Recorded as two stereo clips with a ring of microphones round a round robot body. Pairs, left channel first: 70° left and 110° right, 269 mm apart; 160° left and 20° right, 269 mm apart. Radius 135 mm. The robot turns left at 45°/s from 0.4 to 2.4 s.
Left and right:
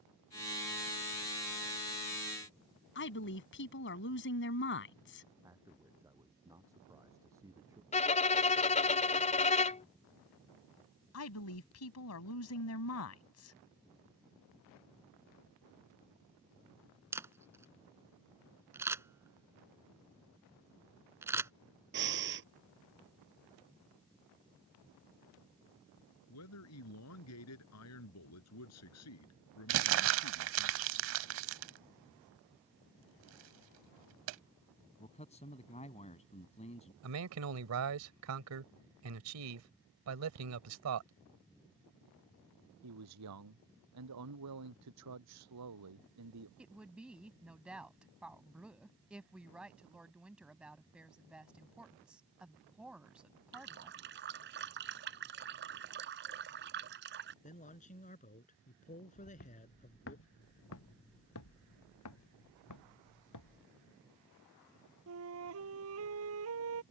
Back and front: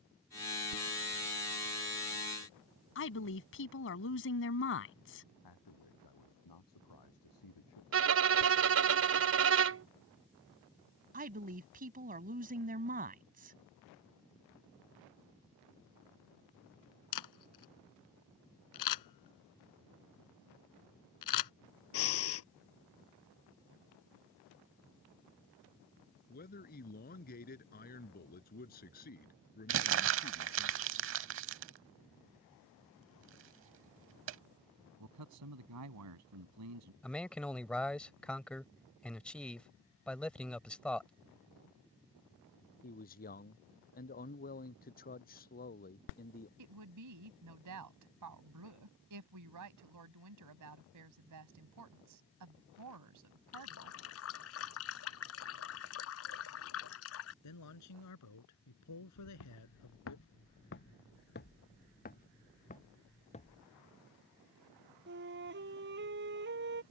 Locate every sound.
3.0 s a woman speaking: 115° left
5.4 s a man speaking: 170° left
7.9 s a violin: 5° left
11.1 s a woman speaking: 35° left
17.1 s a camera shutter: 165° left
21.9 s breathing: 165° right
26.3 s a man speaking: 100° left
29.7 s crumpling: 70° right
35.0 s a man speaking: straight ahead
37.0 s a man speaking: 115° right
42.8 s a man speaking: 145° right
46.6 s a woman speaking: 25° right
53.5 s a running tap: 165° right
57.4 s a man speaking: 130° left
59.2 s footsteps: 125° left; by 63.6 s 90° left
65.1 s a flute: 75° right